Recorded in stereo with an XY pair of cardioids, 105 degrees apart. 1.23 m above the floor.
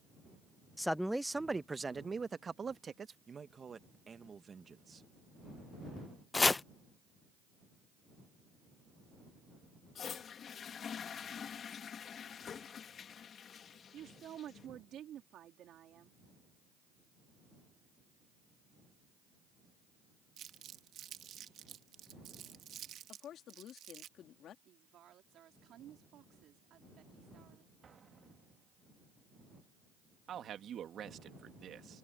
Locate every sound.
0.8 s a man speaking: 10° left; by 3.2 s 40° right
3.3 s a man speaking: 35° right
6.3 s chopping: 20° left
9.9 s a toilet flushing: 55° left
13.9 s a woman speaking: 65° right
20.4 s crumpling: 70° right
23.1 s a woman speaking: 70° left
24.6 s a woman speaking: 70° right
27.8 s an explosion: 45° right
30.3 s a man speaking: 60° right